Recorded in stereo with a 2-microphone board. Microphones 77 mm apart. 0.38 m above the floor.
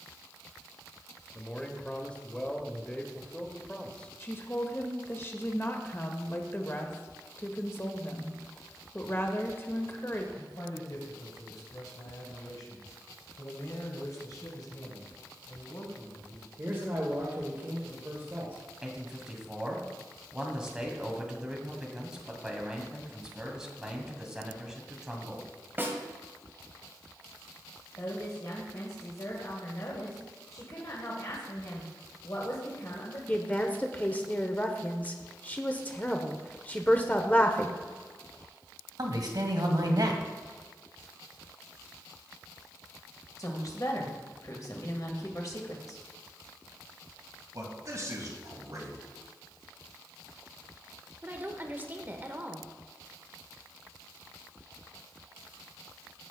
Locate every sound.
1.3 s a man speaking: 15° left (ahead or behind), 1.2 m
4.2 s a woman speaking: 30° left (ahead or behind), 1.2 m
10.3 s a man speaking: 55° left (ahead or behind), 3 m
16.6 s a man speaking: 30° right (ahead or behind), 1.7 m
18.8 s a man speaking: 10° right (ahead or behind), 2 m
25.8 s a snare drum: 30° right (ahead or behind), 1.5 m
28.0 s a woman speaking: 50° left (ahead or behind), 1.7 m
33.3 s a woman speaking: 20° left (ahead or behind), 0.8 m
39.0 s a man speaking: 60° right (ahead or behind), 1.9 m
43.4 s a woman speaking: 50° left (ahead or behind), 1.8 m
47.5 s a man speaking: 45° right (ahead or behind), 2.5 m
51.2 s a woman speaking: 25° right (ahead or behind), 0.9 m